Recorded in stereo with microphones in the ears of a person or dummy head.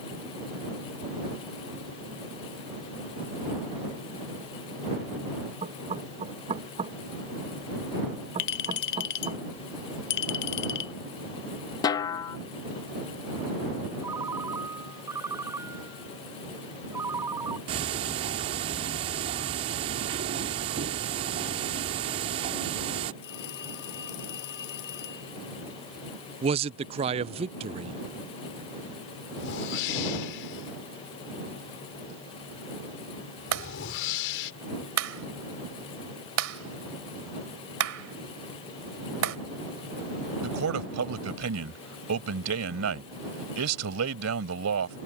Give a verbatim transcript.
Was it the cry of victory? The court of public opinion, open day and night, is to lay down the law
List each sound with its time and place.
5.6 s knocking: 35° right (ahead or behind)
8.4 s a clink: 55° left (ahead or behind)
11.8 s a snare drum: 20° left (ahead or behind)
14.0 s a ringtone: 15° right (ahead or behind)
17.7 s ticking: 30° right (ahead or behind)
23.2 s a phone ringing: 65° left (ahead or behind)
26.4 s a man speaking: 35° right (ahead or behind)
29.4 s a whoosh: 60° left (ahead or behind)
33.5 s a clap: 75° right (ahead or behind)
40.4 s a man speaking: 85° right